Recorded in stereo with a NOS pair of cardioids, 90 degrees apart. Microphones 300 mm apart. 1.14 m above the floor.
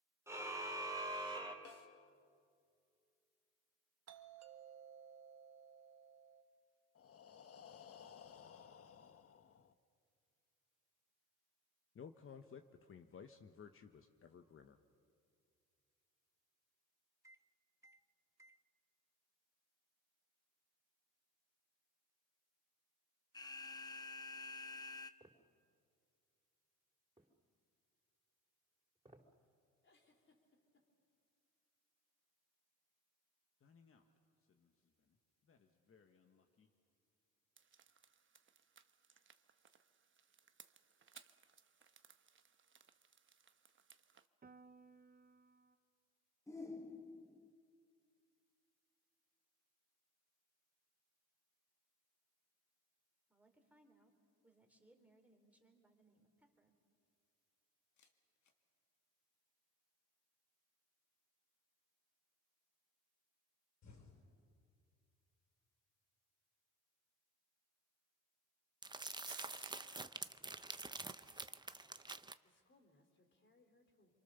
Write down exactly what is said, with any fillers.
No conflict between vice and virtue was ever grimmer. Dining out, said Missus Bennet. That is very unlucky. All I could find out was that she had married an Englishman by the name of Pepper. The schoolmaster carried her to an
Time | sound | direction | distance
0.3 | a car horn | 10° right | 2 m
1.6 | a snare drum | 50° left | 2.5 m
4.1 | a doorbell | 55° right | 1.7 m
7.0 | breathing | 45° left | 1.0 m
11.9 | a man speaking | 40° left | 1.0 m
17.2 | a microwave | 10° right | 0.9 m
23.3 | an alarm | 15° left | 1.0 m
25.2 | footsteps | 15° right | 5 m
29.8 | a giggle | 40° left | 4 m
33.6 | a man speaking | 45° left | 1.5 m
37.6 | frying | 40° right | 1.0 m
44.4 | a piano | 30° right | 0.9 m
46.5 | a shout | 10° left | 1.1 m
53.3 | a woman speaking | 5° right | 3.5 m
58.0 | a camera shutter | 65° left | 2 m
63.8 | an explosion | 65° left | 5 m
68.8 | crumpling | 15° right | 0.7 m
72.4 | a woman speaking | 35° left | 4 m